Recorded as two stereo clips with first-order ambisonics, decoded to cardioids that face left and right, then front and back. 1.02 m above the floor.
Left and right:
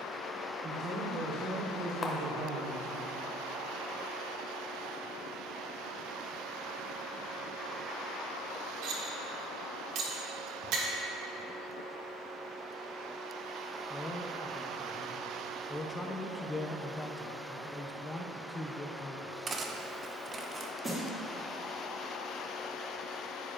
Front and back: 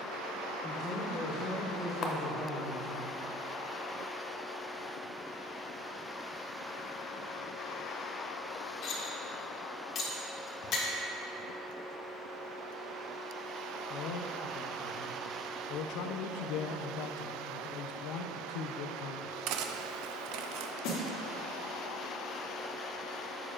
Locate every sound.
0.6 s a man speaking: 55° right, 3 m
2.0 s a camera shutter: 25° left, 1.0 m
8.8 s cutlery clinking: 50° right, 1.5 m
13.9 s a man speaking: 10° left, 0.6 m
19.5 s cutlery clinking: 160° right, 0.6 m
20.8 s a snare drum: 15° right, 2.0 m